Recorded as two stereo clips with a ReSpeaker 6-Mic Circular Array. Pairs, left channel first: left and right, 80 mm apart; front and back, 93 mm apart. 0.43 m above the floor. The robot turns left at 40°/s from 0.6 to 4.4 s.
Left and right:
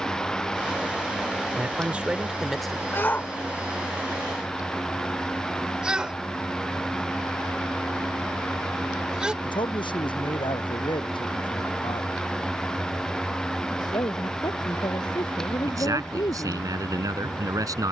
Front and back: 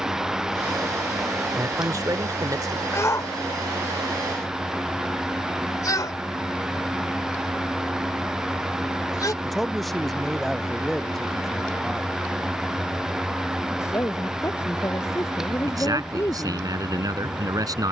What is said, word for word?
And I punched right into the midst of it. I told you she was made out of the wood taken from my father. So is an affection for her sister. Exactly, Sam added another, and the rest not.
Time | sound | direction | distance
1.6 | a man speaking | 140° right | ?
2.9 | a shout | 45° left | ?
9.4 | a man speaking | 90° left | ?
13.7 | a woman speaking | 60° left | ?
15.7 | a man speaking | 130° right | ?